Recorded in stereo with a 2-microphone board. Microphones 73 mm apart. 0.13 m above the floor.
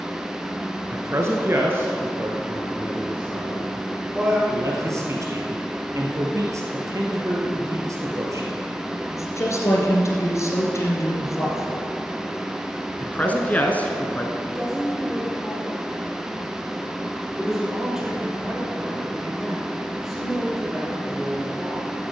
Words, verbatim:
At present, yes, because we do live in this time. But he left his speech behind, and for weeks attended her in deepest devotion. Just like him to be so tender and thoughtful. At present, yes, replied the queen. Doesn't he really call her mother? It was an altered and quiet way of greeting women, similar to that of the royal law.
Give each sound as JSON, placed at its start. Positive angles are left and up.
{"t": 0.9, "sound": "a man speaking", "side_deg": -40, "distance_m": 1.4}
{"t": 4.5, "sound": "a man speaking", "side_deg": -45, "distance_m": 3.0}
{"t": 9.1, "sound": "a woman speaking", "side_deg": 45, "distance_m": 2.5}
{"t": 13.0, "sound": "a man speaking", "side_deg": 20, "distance_m": 1.4}
{"t": 14.4, "sound": "a woman speaking", "side_deg": 0, "distance_m": 4.5}
{"t": 17.4, "sound": "a man speaking", "side_deg": -5, "distance_m": 4.5}